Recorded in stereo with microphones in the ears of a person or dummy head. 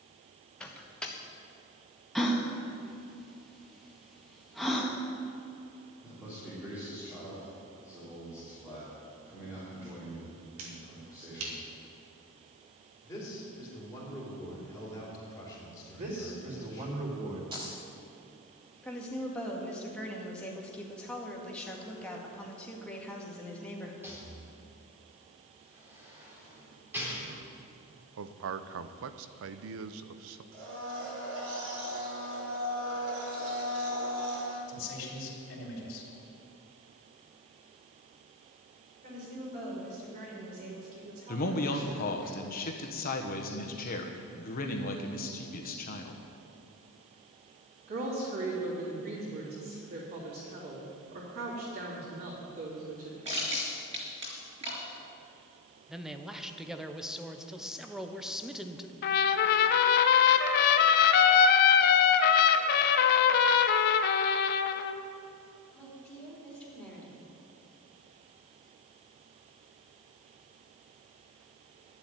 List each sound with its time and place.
0.6 s a microwave: 5° left (ahead or behind), 1.2 m
2.1 s a gasp: centre (ahead or behind), 1.5 m
6.0 s a man speaking: 10° right (ahead or behind), 4 m
10.6 s a finger snap: 90° right, 3 m
13.0 s a man speaking: 15° left (ahead or behind), 4 m
15.9 s a man speaking: 35° right (ahead or behind), 4 m
17.5 s a dropped coin: 20° right (ahead or behind), 1.6 m
18.8 s a woman speaking: 10° left (ahead or behind), 2 m
24.0 s a rattle: 10° right (ahead or behind), 4 m
28.2 s a man speaking: 75° right (ahead or behind), 0.8 m
30.5 s a blender: 70° right (ahead or behind), 5.5 m
34.7 s a man speaking: 80° left, 3.5 m
39.0 s a woman speaking: 45° right (ahead or behind), 6 m
41.3 s a man speaking: 50° left (ahead or behind), 1.3 m
47.9 s a woman speaking: 45° right (ahead or behind), 3.5 m
53.2 s crushing: 30° right (ahead or behind), 4 m
55.9 s a man speaking: 5° right (ahead or behind), 0.9 m
59.0 s a trumpet: 60° left (ahead or behind), 0.7 m
65.7 s a woman speaking: 10° left (ahead or behind), 4 m